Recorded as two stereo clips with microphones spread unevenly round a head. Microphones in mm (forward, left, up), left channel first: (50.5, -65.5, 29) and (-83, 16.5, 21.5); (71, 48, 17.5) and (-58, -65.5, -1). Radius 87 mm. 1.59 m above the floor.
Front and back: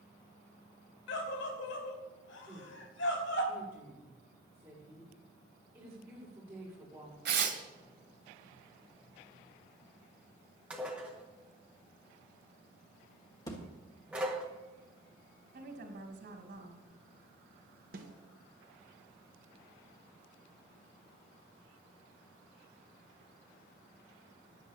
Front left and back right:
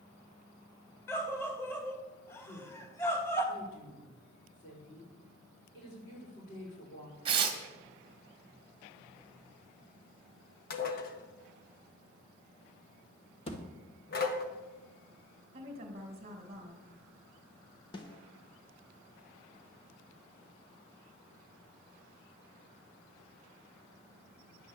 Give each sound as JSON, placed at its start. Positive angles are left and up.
{"t": 1.1, "sound": "a scream", "azimuth_deg": -35, "distance_m": 2.0}
{"t": 2.5, "sound": "a woman speaking", "azimuth_deg": 75, "distance_m": 6.0}
{"t": 7.2, "sound": "tearing paper", "azimuth_deg": 160, "distance_m": 2.5}
{"t": 10.7, "sound": "dishes clattering", "azimuth_deg": 65, "distance_m": 1.3}
{"t": 13.5, "sound": "a thud", "azimuth_deg": 25, "distance_m": 1.4}
{"t": 15.5, "sound": "a woman speaking", "azimuth_deg": 165, "distance_m": 2.5}
{"t": 17.9, "sound": "a snare drum", "azimuth_deg": 105, "distance_m": 1.3}